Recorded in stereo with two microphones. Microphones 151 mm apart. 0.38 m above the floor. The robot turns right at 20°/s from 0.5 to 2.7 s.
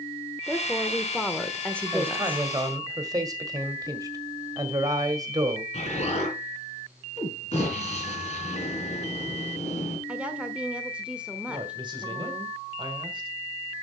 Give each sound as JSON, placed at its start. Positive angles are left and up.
{"t": 0.5, "sound": "a woman speaking", "side_deg": 0, "distance_m": 0.8}
{"t": 1.9, "sound": "a man speaking", "side_deg": -15, "distance_m": 1.6}
{"t": 5.7, "sound": "an explosion", "side_deg": 50, "distance_m": 2.5}
{"t": 10.1, "sound": "a woman speaking", "side_deg": -10, "distance_m": 0.9}
{"t": 11.5, "sound": "a woman speaking", "side_deg": -30, "distance_m": 1.6}